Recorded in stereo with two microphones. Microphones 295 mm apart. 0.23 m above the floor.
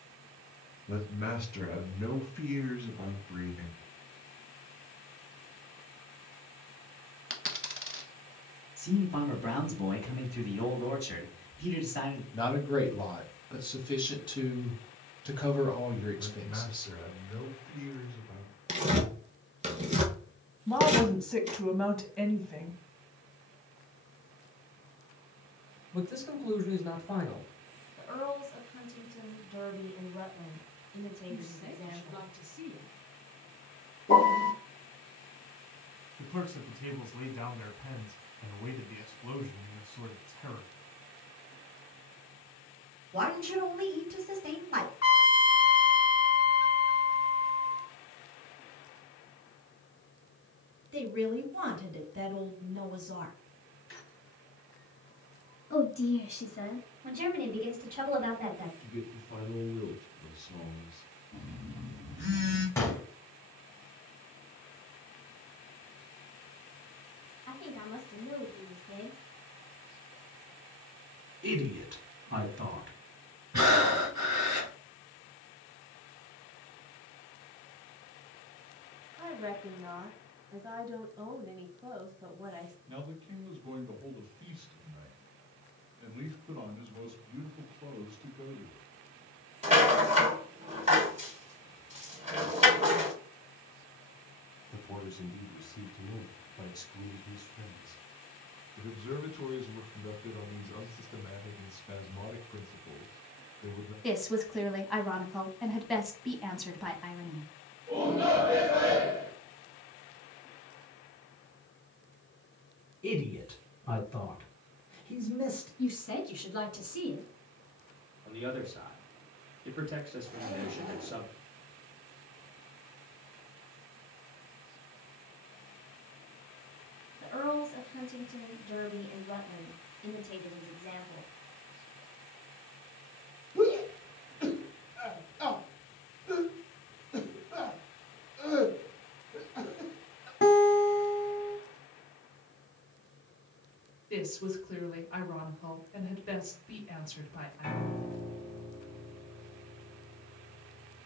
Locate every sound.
0.9 s a man speaking: 45° left (ahead or behind), 2.0 m; by 3.8 s 40° right (ahead or behind), 1.5 m
7.3 s a dropped coin: 45° right (ahead or behind), 0.7 m
8.8 s a man speaking: 35° left (ahead or behind), 1.9 m
12.3 s a man speaking: 15° left (ahead or behind), 1.0 m
16.2 s a man speaking: 15° left (ahead or behind), 2.5 m
18.7 s tearing paper: 25° right (ahead or behind), 0.8 m
20.7 s a woman speaking: centre (ahead or behind), 1.1 m
25.9 s a man speaking: 10° left (ahead or behind), 1.2 m
28.0 s a woman speaking: 30° left (ahead or behind), 2 m
31.3 s a woman speaking: 5° right (ahead or behind), 2.0 m
34.1 s a piano: 45° left (ahead or behind), 2 m
36.2 s a man speaking: 10° left (ahead or behind), 1.5 m
43.1 s a woman speaking: 30° right (ahead or behind), 1.7 m
45.0 s a trumpet: 55° left (ahead or behind), 0.7 m
50.9 s a woman speaking: 40° right (ahead or behind), 1.8 m
53.9 s a squeak: 45° left (ahead or behind), 1.2 m
55.7 s a woman speaking: 45° left (ahead or behind), 1.8 m
57.0 s a woman speaking: 30° right (ahead or behind), 1.6 m
58.8 s a man speaking: 45° left (ahead or behind), 2.5 m
61.3 s a phone buzzing: 40° left (ahead or behind), 2 m
62.8 s a gunshot: 10° left (ahead or behind), 0.8 m
67.5 s a woman speaking: 20° left (ahead or behind), 1.7 m
71.4 s a man speaking: 40° right (ahead or behind), 1.2 m
73.5 s breathing: 70° right (ahead or behind), 1.3 m
79.2 s a woman speaking: 10° right (ahead or behind), 1.3 m
82.9 s a man speaking: 15° right (ahead or behind), 1.8 m
89.6 s a rattle: 25° right (ahead or behind), 1.6 m
94.7 s a man speaking: 15° left (ahead or behind), 1.0 m
98.8 s a man speaking: 20° left (ahead or behind), 1.9 m
104.0 s a woman speaking: centre (ahead or behind), 1.3 m
107.9 s a shout: 10° right (ahead or behind), 1.0 m
113.0 s a man speaking: 15° left (ahead or behind), 1.3 m
115.8 s a woman speaking: 55° left (ahead or behind), 2 m
118.2 s a man speaking: 15° right (ahead or behind), 1.6 m
120.2 s a zipper: 30° right (ahead or behind), 0.5 m
127.2 s a woman speaking: 40° left (ahead or behind), 2.0 m
133.6 s a shout: 5° left (ahead or behind), 1.2 m
140.4 s a guitar: 35° left (ahead or behind), 0.8 m
144.1 s a woman speaking: 50° left (ahead or behind), 2 m
147.6 s a piano: 30° left (ahead or behind), 1.4 m